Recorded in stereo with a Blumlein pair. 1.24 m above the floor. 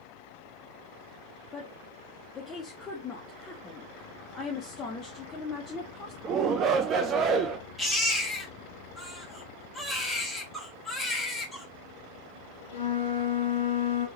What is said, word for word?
But the case could not happen. I am astonished you can imagine it possible. Unos Israel!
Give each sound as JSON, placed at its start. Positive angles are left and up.
{"t": 1.5, "sound": "a woman speaking", "azimuth_deg": 20, "distance_m": 0.9}
{"t": 6.2, "sound": "a shout", "azimuth_deg": -30, "distance_m": 0.5}
{"t": 7.8, "sound": "a baby crying", "azimuth_deg": 10, "distance_m": 1.4}
{"t": 12.7, "sound": "a flute", "azimuth_deg": 65, "distance_m": 0.9}